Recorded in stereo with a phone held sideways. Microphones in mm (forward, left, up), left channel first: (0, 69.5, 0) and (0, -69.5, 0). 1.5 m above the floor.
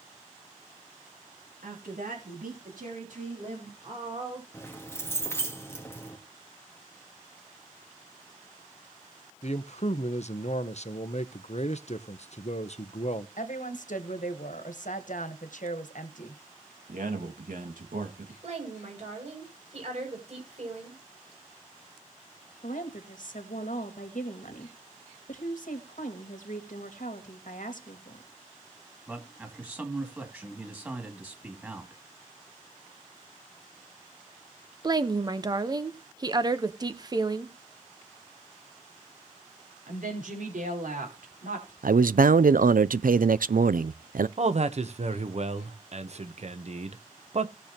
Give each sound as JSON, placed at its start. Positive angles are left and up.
{"t": 1.6, "sound": "a woman speaking", "side_deg": -80, "distance_m": 3.0}
{"t": 4.5, "sound": "keys jangling", "side_deg": 15, "distance_m": 1.5}
{"t": 9.4, "sound": "a man speaking", "side_deg": 55, "distance_m": 0.8}
{"t": 13.4, "sound": "a woman speaking", "side_deg": 65, "distance_m": 1.3}
{"t": 16.9, "sound": "a man speaking", "side_deg": -75, "distance_m": 2.0}
{"t": 18.4, "sound": "a woman speaking", "side_deg": -55, "distance_m": 6.0}
{"t": 22.6, "sound": "a woman speaking", "side_deg": 70, "distance_m": 2.0}
{"t": 29.1, "sound": "a man speaking", "side_deg": -15, "distance_m": 3.0}
{"t": 34.8, "sound": "a woman speaking", "side_deg": -30, "distance_m": 1.1}
{"t": 39.9, "sound": "a woman speaking", "side_deg": -70, "distance_m": 4.5}
{"t": 41.8, "sound": "a man speaking", "side_deg": -80, "distance_m": 0.5}
{"t": 44.4, "sound": "a man speaking", "side_deg": -50, "distance_m": 1.1}